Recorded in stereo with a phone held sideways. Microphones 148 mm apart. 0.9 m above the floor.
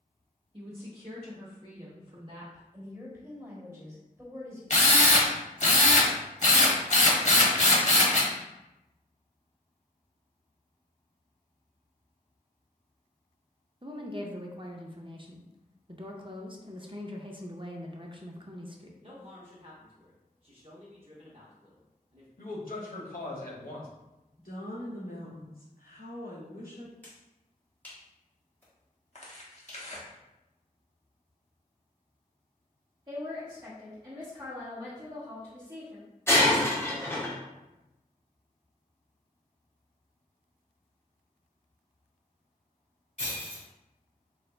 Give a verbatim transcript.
You would secure to her freedom from that. In the European languages, the word is... The woman gave the required information. The door closed, and the stranger hastened away in the direction of Coney Street. No harm should happen to her. She should only be driven about a little. And if... We will judge her cause at once. Dawn in the mountains. How I wish I... They were expected, and Miss Carlyle went through the hall to receive them.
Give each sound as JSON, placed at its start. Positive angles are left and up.
{"t": 0.5, "sound": "a woman speaking", "side_deg": -40, "distance_m": 1.4}
{"t": 2.7, "sound": "a woman speaking", "side_deg": -25, "distance_m": 1.6}
{"t": 4.7, "sound": "a drill", "side_deg": 55, "distance_m": 0.7}
{"t": 13.8, "sound": "a woman speaking", "side_deg": -35, "distance_m": 0.5}
{"t": 19.0, "sound": "a man speaking", "side_deg": -45, "distance_m": 0.7}
{"t": 22.4, "sound": "a man speaking", "side_deg": 75, "distance_m": 0.9}
{"t": 24.4, "sound": "a woman speaking", "side_deg": 85, "distance_m": 1.9}
{"t": 27.0, "sound": "a finger snap", "side_deg": 10, "distance_m": 1.4}
{"t": 29.1, "sound": "tearing paper", "side_deg": 45, "distance_m": 0.8}
{"t": 33.1, "sound": "a woman speaking", "side_deg": -30, "distance_m": 1.1}
{"t": 36.3, "sound": "breaking glass", "side_deg": 15, "distance_m": 0.8}
{"t": 43.2, "sound": "breaking glass", "side_deg": 55, "distance_m": 1.6}